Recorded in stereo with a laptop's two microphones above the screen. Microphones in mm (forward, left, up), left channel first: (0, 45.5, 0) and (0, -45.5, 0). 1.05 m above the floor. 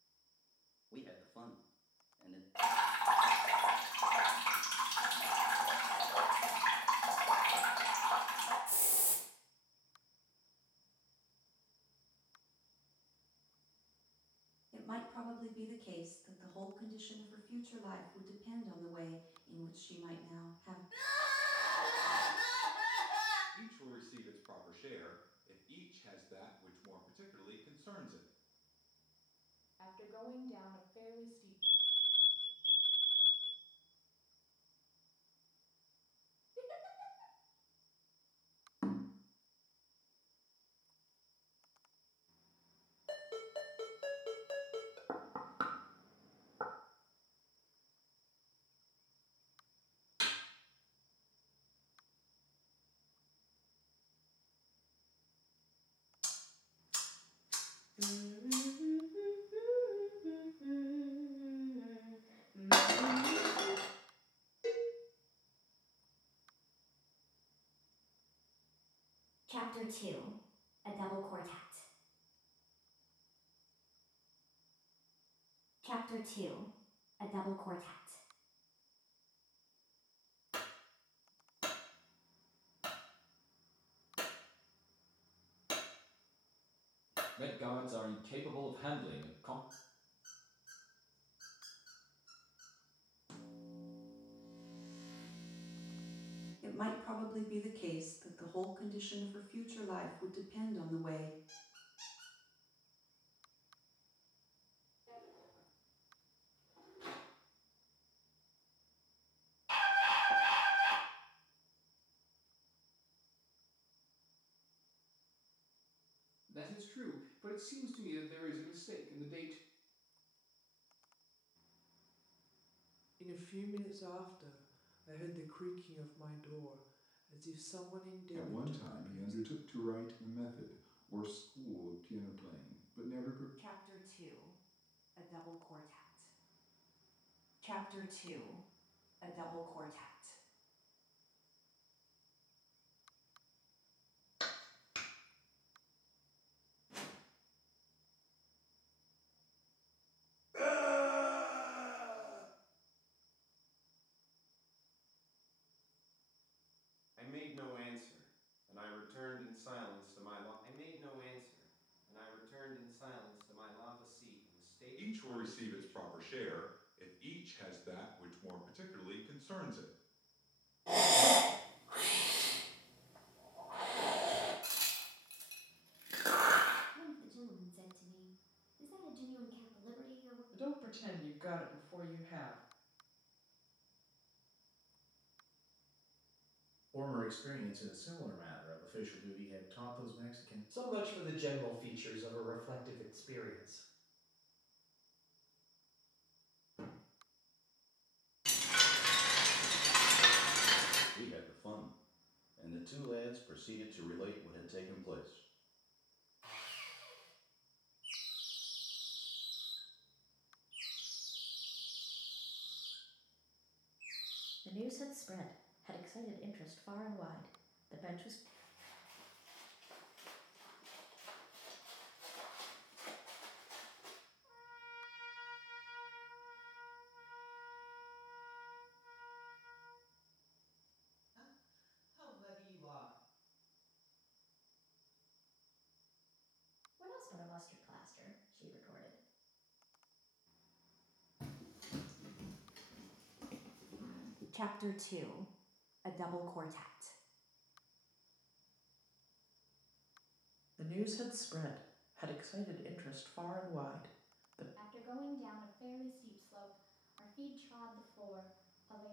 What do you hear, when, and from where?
0.9 s a man speaking: 10° left (ahead or behind), 1.0 m
2.5 s dripping: 35° left (ahead or behind), 2 m
8.7 s a hiss: 25° right (ahead or behind), 0.6 m
14.7 s a woman speaking: 70° right (ahead or behind), 1.9 m
20.9 s crying: 70° left (ahead or behind), 0.6 m
23.5 s a man speaking: 65° right (ahead or behind), 1.0 m
29.8 s a woman speaking: 45° left (ahead or behind), 1.1 m
31.6 s a fire alarm: 40° left (ahead or behind), 1.7 m
36.6 s a giggle: 75° right (ahead or behind), 1.3 m
38.8 s knocking: 30° left (ahead or behind), 0.5 m
43.1 s a ringtone: 85° left, 0.6 m
45.1 s knocking: 55° right (ahead or behind), 0.5 m
50.2 s a snare drum: 50° right (ahead or behind), 1.2 m
56.2 s ticking: 15° left (ahead or behind), 1.2 m
58.0 s singing: 40° right (ahead or behind), 1.2 m
62.7 s breaking glass: 55° left (ahead or behind), 0.6 m
64.6 s a cowbell: 45° left (ahead or behind), 0.8 m
69.5 s a woman speaking: 80° right, 1.9 m
75.8 s a woman speaking: 5° left (ahead or behind), 0.9 m
80.5 s a clunk: 50° left (ahead or behind), 1.2 m
87.4 s a man speaking: 60° right (ahead or behind), 0.7 m
89.7 s a squeak: 80° right, 1.6 m
93.3 s a microwave: 85° right, 1.3 m
96.6 s a woman speaking: 25° left (ahead or behind), 2 m
101.5 s a squeak: 35° left (ahead or behind), 1.4 m
105.1 s a drawer: 75° right (ahead or behind), 1.8 m
109.7 s a scream: 55° left (ahead or behind), 2.5 m
116.5 s a man speaking: 60° right (ahead or behind), 1.0 m
123.2 s a woman speaking: centre (ahead or behind), 0.6 m
128.3 s a man speaking: centre (ahead or behind), 1.9 m
133.6 s a woman speaking: 25° left (ahead or behind), 0.9 m
137.6 s a woman speaking: 50° left (ahead or behind), 2 m
144.4 s a clap: 80° left, 0.7 m
146.9 s a whoosh: 5° right (ahead or behind), 0.7 m
150.5 s a shout: 55° left (ahead or behind), 2 m
157.2 s a man speaking: 35° right (ahead or behind), 1.2 m
160.6 s a man speaking: 25° right (ahead or behind), 1.3 m
165.0 s a man speaking: centre (ahead or behind), 1.5 m
170.9 s breathing: 55° right (ahead or behind), 1.8 m
174.6 s a crack: 40° right (ahead or behind), 0.5 m
176.9 s a woman speaking: 60° right (ahead or behind), 0.9 m
180.5 s a woman speaking: 75° right (ahead or behind), 1.4 m
186.9 s a man speaking: 75° right (ahead or behind), 1.7 m
190.7 s a man speaking: 65° right (ahead or behind), 1.3 m
196.8 s a thud: 50° right (ahead or behind), 0.9 m
198.4 s a chime: 5° left (ahead or behind), 0.6 m
201.2 s a man speaking: 60° left (ahead or behind), 0.5 m
206.4 s sawing: 30° right (ahead or behind), 1.9 m
208.0 s a bird: 65° right (ahead or behind), 0.9 m
214.7 s a woman speaking: 5° right (ahead or behind), 0.6 m
218.4 s footsteps: 25° right (ahead or behind), 1.2 m; by 224.2 s 25° left (ahead or behind), 2.5 m
224.4 s a trumpet: 35° left (ahead or behind), 2.0 m
231.3 s a man speaking: 80° right, 2 m
237.0 s a woman speaking: 75° right (ahead or behind), 1.7 m
241.4 s footsteps: 45° left (ahead or behind), 1.8 m; by 244.4 s 35° right (ahead or behind), 1.5 m
244.5 s a woman speaking: 40° right (ahead or behind), 0.6 m
250.8 s a woman speaking: 25° right (ahead or behind), 1.0 m
254.8 s a woman speaking: 65° right (ahead or behind), 1.3 m